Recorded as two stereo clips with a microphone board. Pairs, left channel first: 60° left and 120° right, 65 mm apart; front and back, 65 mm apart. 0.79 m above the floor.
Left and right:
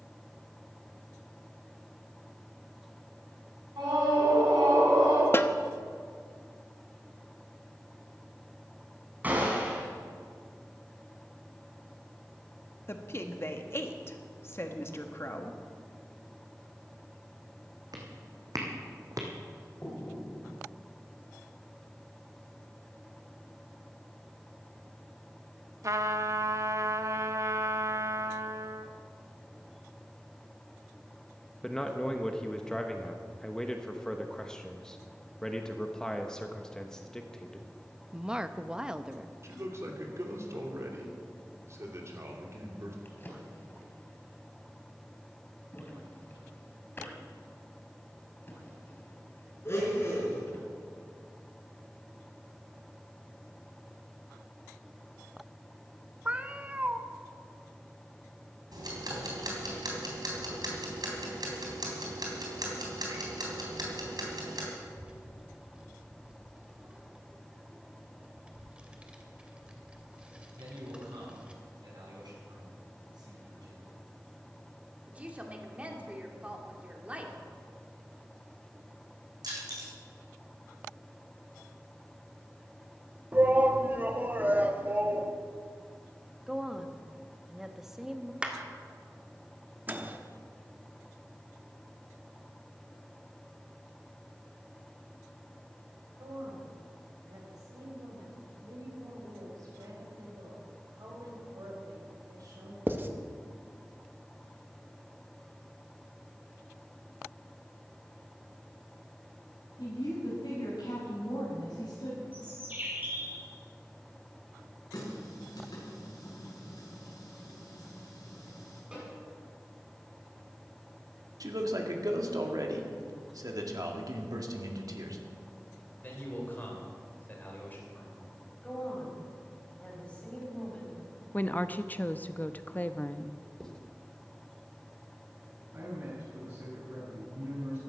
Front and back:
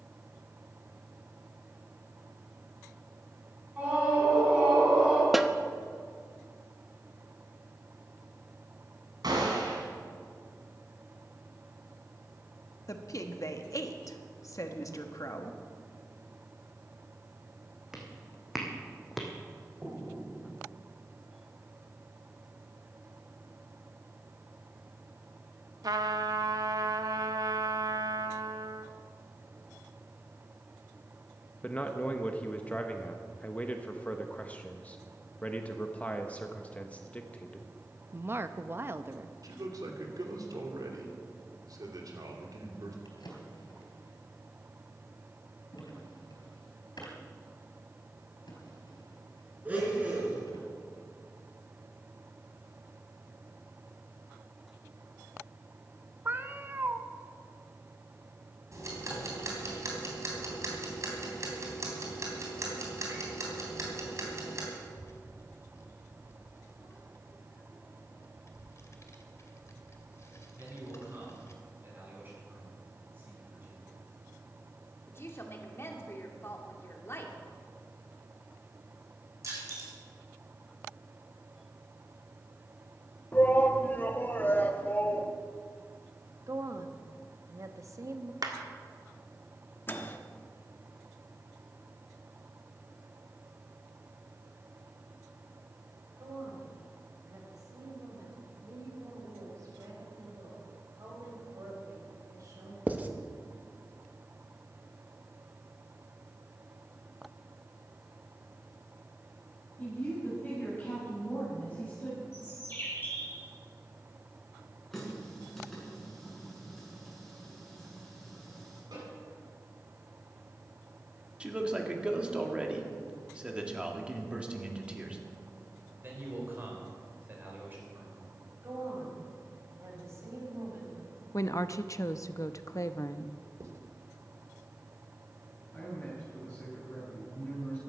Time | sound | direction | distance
3.8 | a scream | 110° right | 7.5 m
5.3 | a snare drum | 95° left | 0.7 m
9.2 | a gunshot | 175° left | 3 m
12.9 | a woman speaking | 20° left | 1.2 m
17.9 | footsteps | 95° right | 3 m
19.8 | knocking | 115° left | 3.5 m
25.8 | a trumpet | 160° right | 0.8 m
31.6 | a man speaking | straight ahead | 1.0 m
38.1 | a woman speaking | 170° left | 0.7 m
39.4 | a man speaking | 165° right | 2.5 m
43.0 | a drawer | straight ahead | 3.5 m
49.6 | a blender | 115° left | 4.5 m
56.2 | a cat meowing | 170° right | 0.8 m
58.7 | ticking | 135° right | 3.5 m
64.8 | a child speaking | 45° right | 2.5 m
70.5 | a man speaking | 120° right | 6.5 m
75.1 | a woman speaking | 50° right | 2.5 m
79.4 | crushing | 135° right | 7.5 m
83.3 | a shout | 60° right | 1.3 m
86.5 | a woman speaking | 160° left | 1.0 m
88.4 | a clap | 165° left | 1.6 m
89.9 | a microwave | 55° right | 1.0 m
96.2 | a woman speaking | 145° right | 5 m
102.9 | writing | 140° right | 1.0 m
109.8 | a woman speaking | 65° left | 5.5 m
112.3 | a bird | 60° right | 6 m
114.9 | a running tap | 85° left | 6.5 m
118.9 | a snare drum | 165° left | 7.5 m
121.4 | a man speaking | 105° right | 2.0 m
126.0 | a man speaking | 125° left | 4 m
128.6 | a woman speaking | 135° left | 4 m
131.3 | a woman speaking | 5° left | 0.6 m
133.6 | writing | 140° left | 1.4 m
135.7 | a man speaking | 75° right | 6 m